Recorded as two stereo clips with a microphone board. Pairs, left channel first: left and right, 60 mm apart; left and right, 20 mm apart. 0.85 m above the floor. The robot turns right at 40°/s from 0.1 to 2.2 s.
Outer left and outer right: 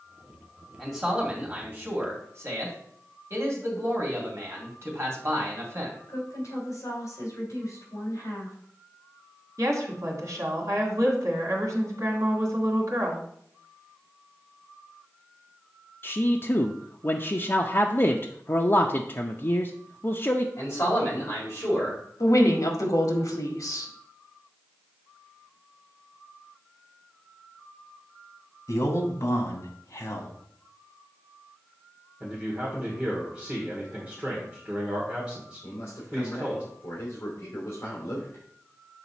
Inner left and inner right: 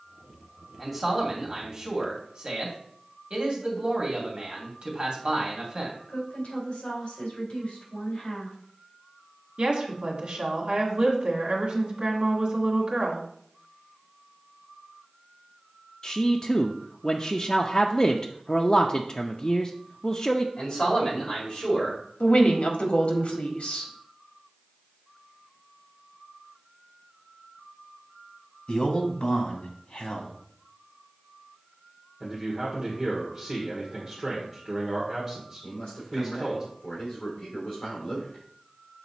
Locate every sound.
0.8 s a man speaking: 175° left, 2.5 m; by 6.0 s 130° right, 2.5 m
6.1 s a woman speaking: 60° left (ahead or behind), 3.5 m
9.6 s a woman speaking: 60° right (ahead or behind), 1.9 m
16.0 s a man speaking: 40° left (ahead or behind), 0.5 m
20.6 s a man speaking: 40° left (ahead or behind), 4 m
22.2 s a woman speaking: 75° left (ahead or behind), 1.5 m
28.7 s a man speaking: 55° left (ahead or behind), 1.5 m
32.2 s a man speaking: 15° right (ahead or behind), 2 m
35.6 s a man speaking: 50° left (ahead or behind), 3 m